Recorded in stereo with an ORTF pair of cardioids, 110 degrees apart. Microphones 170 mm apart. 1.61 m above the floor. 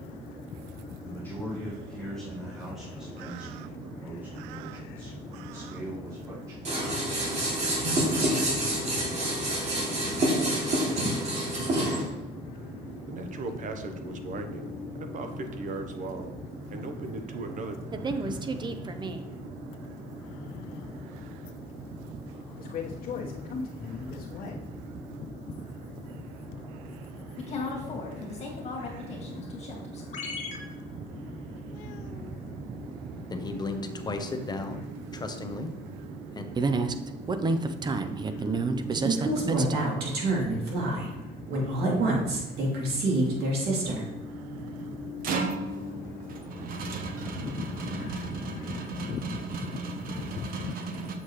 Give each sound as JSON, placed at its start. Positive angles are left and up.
{"t": 1.0, "sound": "a man speaking", "azimuth_deg": 15, "distance_m": 2.5}
{"t": 6.7, "sound": "scissors", "azimuth_deg": -45, "distance_m": 2.5}
{"t": 13.1, "sound": "a man speaking", "azimuth_deg": -50, "distance_m": 1.0}
{"t": 17.9, "sound": "a woman speaking", "azimuth_deg": -25, "distance_m": 0.8}
{"t": 22.6, "sound": "a man speaking", "azimuth_deg": 60, "distance_m": 1.4}
{"t": 27.4, "sound": "a woman speaking", "azimuth_deg": 40, "distance_m": 2.0}
{"t": 30.1, "sound": "a ringtone", "azimuth_deg": 50, "distance_m": 1.5}
{"t": 33.3, "sound": "a man speaking", "azimuth_deg": 25, "distance_m": 0.9}
{"t": 36.5, "sound": "a man speaking", "azimuth_deg": -25, "distance_m": 0.7}
{"t": 38.9, "sound": "a woman speaking", "azimuth_deg": -70, "distance_m": 3.0}
{"t": 45.2, "sound": "a rattle", "azimuth_deg": -60, "distance_m": 1.0}